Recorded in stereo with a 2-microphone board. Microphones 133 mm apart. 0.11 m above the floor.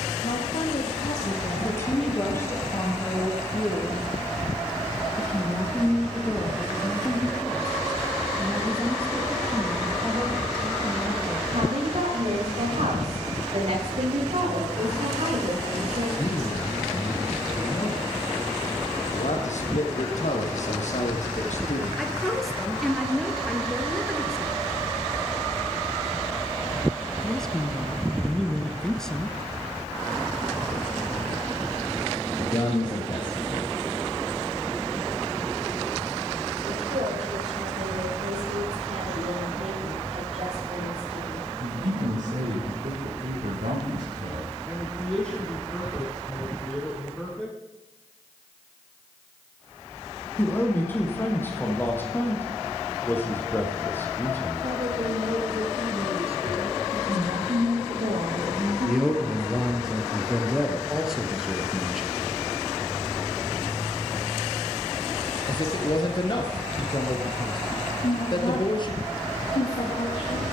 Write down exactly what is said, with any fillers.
My son is hesitant, but he rushed upon her with fury. He came knocking me at the door with nothing he pushed, and I was uncertain of what having got near the house, the next thing we thought of was to hide it from the children. We'll have to split your toes and decide to go to school. I promised them, and I've no time for their liberties. Yes, Grandma. You really think so? Young is a best. You can say perfectly for donkeys club. And the creation be perfect, and the creator be perfect. You owe me two francs from last night, was his breathless greeting. The opening lines of the vendetta also deserve mention. As if it wasn't enough to come over the that the boy should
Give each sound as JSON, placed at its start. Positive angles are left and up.
{"t": 0.2, "sound": "a woman speaking", "side_deg": 65, "distance_m": 2.5}
{"t": 1.6, "sound": "a woman speaking", "side_deg": 20, "distance_m": 3.5}
{"t": 5.2, "sound": "a woman speaking", "side_deg": 10, "distance_m": 2.5}
{"t": 11.5, "sound": "a woman speaking", "side_deg": -60, "distance_m": 8.5}
{"t": 16.2, "sound": "a man speaking", "side_deg": 30, "distance_m": 3.0}
{"t": 19.1, "sound": "a man speaking", "side_deg": 75, "distance_m": 4.0}
{"t": 22.0, "sound": "a woman speaking", "side_deg": 0, "distance_m": 2.0}
{"t": 27.2, "sound": "a woman speaking", "side_deg": 5, "distance_m": 1.2}
{"t": 32.4, "sound": "a man speaking", "side_deg": 40, "distance_m": 3.0}
{"t": 36.7, "sound": "a woman speaking", "side_deg": -60, "distance_m": 9.5}
{"t": 41.6, "sound": "a man speaking", "side_deg": -80, "distance_m": 6.5}
{"t": 44.7, "sound": "a man speaking", "side_deg": 10, "distance_m": 5.5}
{"t": 50.4, "sound": "a man speaking", "side_deg": 15, "distance_m": 4.0}
{"t": 54.6, "sound": "a woman speaking", "side_deg": -55, "distance_m": 2.5}
{"t": 56.9, "sound": "a woman speaking", "side_deg": -55, "distance_m": 4.0}
{"t": 58.9, "sound": "a man speaking", "side_deg": -5, "distance_m": 1.9}
{"t": 65.5, "sound": "a man speaking", "side_deg": 40, "distance_m": 2.0}
{"t": 68.0, "sound": "a woman speaking", "side_deg": 65, "distance_m": 5.5}